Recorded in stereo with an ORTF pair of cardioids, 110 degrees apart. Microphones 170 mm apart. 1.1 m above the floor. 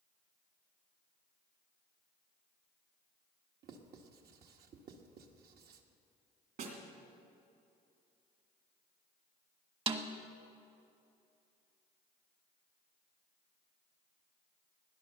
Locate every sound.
3.6 s writing: 65° right, 1.5 m
6.6 s a snare drum: 60° right, 3 m
9.9 s a snare drum: 35° right, 1.2 m